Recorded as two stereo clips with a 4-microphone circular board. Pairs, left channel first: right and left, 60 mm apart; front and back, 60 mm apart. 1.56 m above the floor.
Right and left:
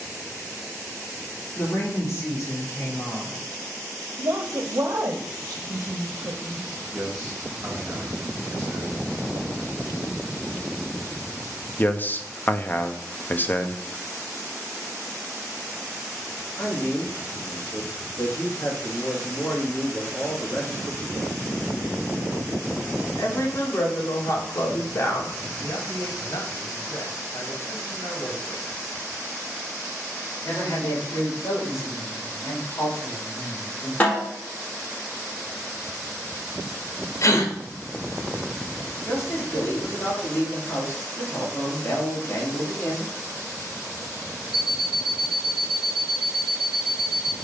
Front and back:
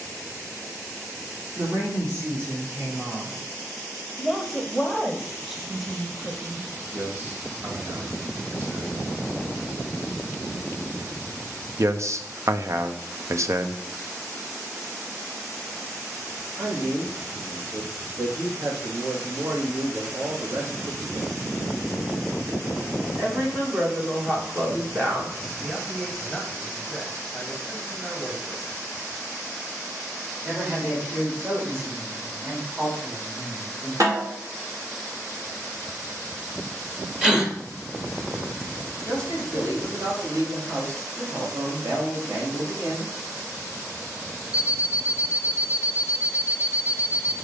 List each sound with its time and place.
1.6 s a woman speaking: 135° right, 4 m
4.2 s a woman speaking: 100° left, 1.2 m
6.9 s a man speaking: 140° left, 2.5 m
11.8 s a man speaking: 145° right, 0.7 m
16.6 s a man speaking: 145° right, 2 m
23.2 s a woman speaking: 130° right, 2.5 m
25.6 s a man speaking: 100° right, 2 m
30.4 s a man speaking: 125° right, 4.5 m
34.0 s a snare drum: 155° right, 4 m
37.2 s a gasp: 105° right, 1.5 m
39.0 s a man speaking: 140° right, 3.5 m
44.5 s an alarm clock: 145° left, 0.8 m